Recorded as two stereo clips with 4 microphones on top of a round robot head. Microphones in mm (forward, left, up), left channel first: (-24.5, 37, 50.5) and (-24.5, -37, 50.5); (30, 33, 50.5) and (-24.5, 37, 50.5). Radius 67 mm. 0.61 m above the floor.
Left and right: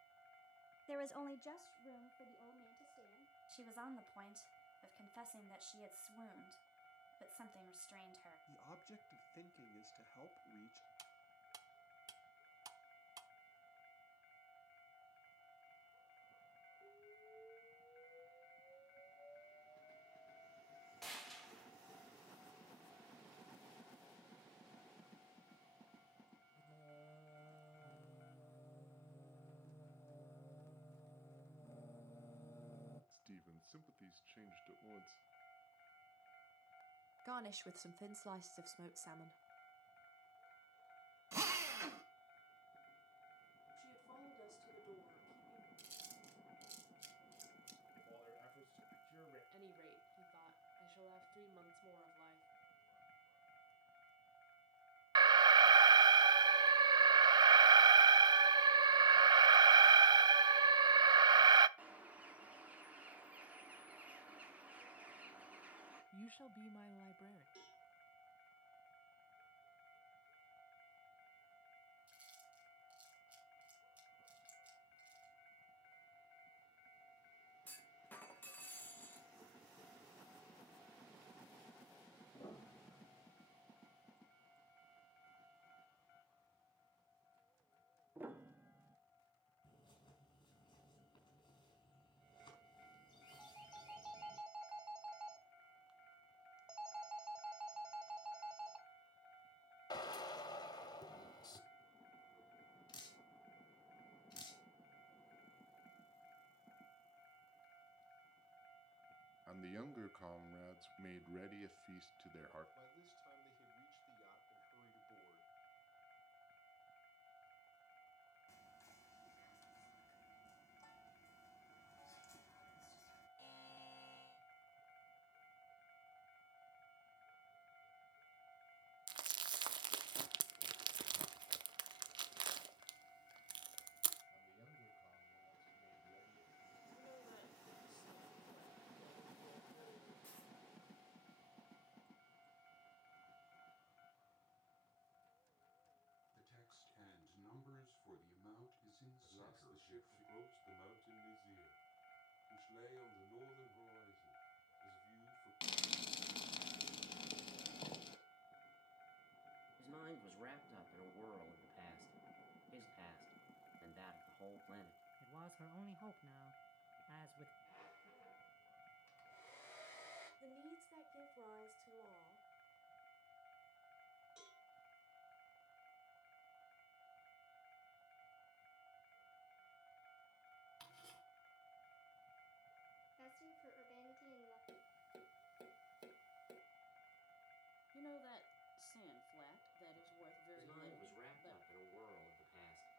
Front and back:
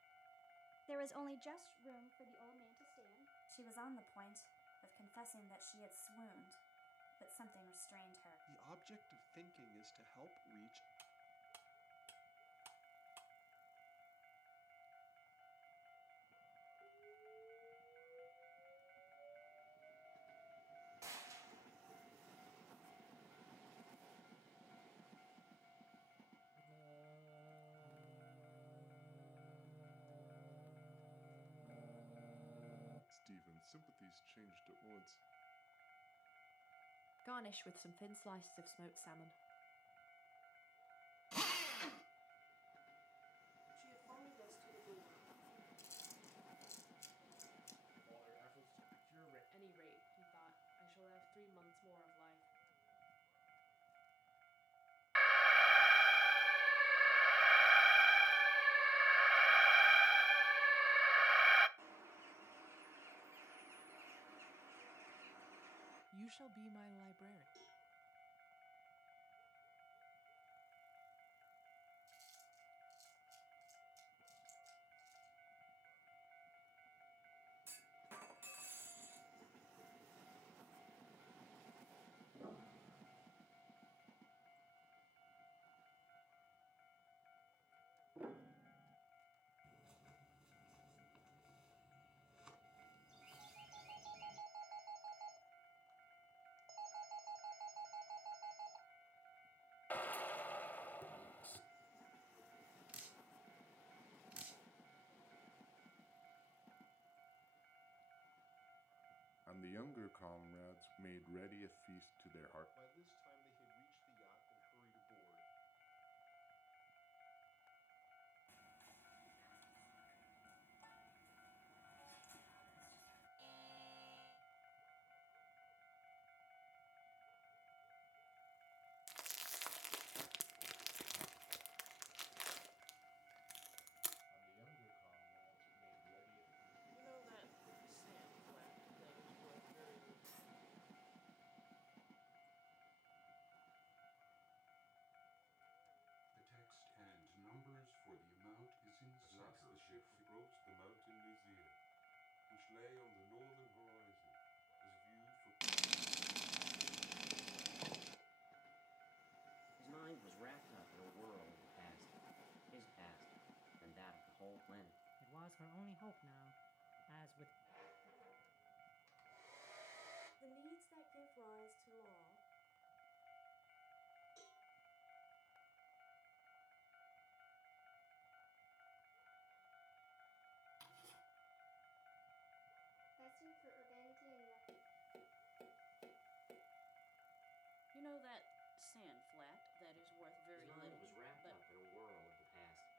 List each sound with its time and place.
0.9 s a woman speaking: 30° right, 0.6 m; by 3.3 s 105° left, 2.5 m
3.5 s a woman speaking: 20° right, 1.6 m
8.5 s a man speaking: 95° left, 1.1 m
11.0 s cutlery clinking: 125° right, 0.7 m
16.8 s an explosion: 145° left, 3.5 m
21.0 s a gunshot: 175° left, 2 m
26.6 s singing: 130° left, 1.4 m
33.1 s a man speaking: 95° right, 1.1 m
37.2 s a woman speaking: 55° right, 0.8 m
41.3 s a drill: 75° right, 1.5 m
43.8 s a woman speaking: 135° left, 6 m
45.8 s chewing: 30° right, 1.9 m
48.0 s a man speaking: 160° left, 6.5 m
49.5 s a woman speaking: 85° right, 2.0 m
55.1 s an alarm: 95° right, 0.5 m
61.8 s a bird: 155° right, 1.9 m
66.1 s a woman speaking: 95° left, 0.6 m
67.5 s a cowbell: 165° right, 4 m
72.1 s chewing: 160° right, 4.5 m
77.7 s a clunk: 150° left, 1.8 m
82.3 s a piano: 135° left, 1.7 m
88.2 s a piano: 135° right, 1.2 m
89.6 s a bird: 105° left, 4 m
93.4 s a phone ringing: 170° right, 1.1 m
99.9 s a drill: 60° left, 1.1 m
102.9 s dripping: 115° left, 2.5 m
109.5 s a man speaking: 15° right, 1.0 m
112.8 s a man speaking: 110° right, 2.5 m
118.5 s whispering: 45° left, 1.2 m
123.4 s a buzzer: 140° left, 0.5 m
129.1 s crumpling: 95° right, 0.5 m
134.3 s a man speaking: 110° left, 6.5 m
136.9 s a woman speaking: 100° left, 2 m
140.2 s a dropped coin: 155° left, 6.5 m
146.3 s a man speaking: 125° left, 5 m
149.2 s a man speaking: 125° left, 6 m
155.6 s frying: 95° left, 0.9 m
159.8 s a man speaking: 60° right, 1.3 m
165.2 s a man speaking: 45° right, 0.6 m
167.6 s a squeak: 150° left, 6.5 m
169.1 s a hair dryer: 150° left, 2.5 m
170.4 s a woman speaking: 45° right, 1.8 m
174.4 s a cowbell: 170° right, 4 m
180.8 s ticking: 170° left, 5.5 m
183.2 s a woman speaking: 175° left, 2.5 m
184.7 s tapping: 85° right, 1.8 m
187.9 s a woman speaking: 100° left, 1.3 m
190.6 s a man speaking: 150° left, 7 m